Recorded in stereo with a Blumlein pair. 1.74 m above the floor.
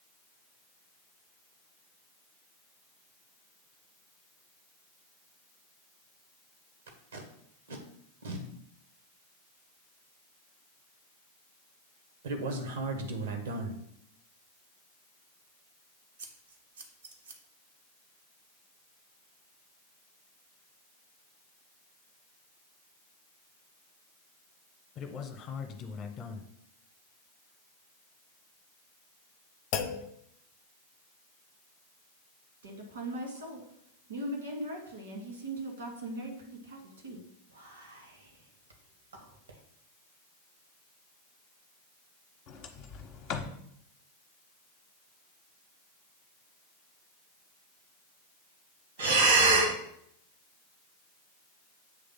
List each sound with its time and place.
6.9 s tape being pulled: 65° right, 1.4 m
12.2 s a man speaking: 60° right, 1.3 m
16.2 s scissors: 65° right, 1.2 m
24.9 s a man speaking: 30° left, 1.2 m
29.7 s a clunk: 40° left, 0.8 m
32.6 s a woman speaking: 65° right, 1.9 m
37.5 s whispering: 70° right, 1.7 m
42.5 s a sliding door: 40° left, 1.0 m
49.0 s breathing: 65° right, 1.7 m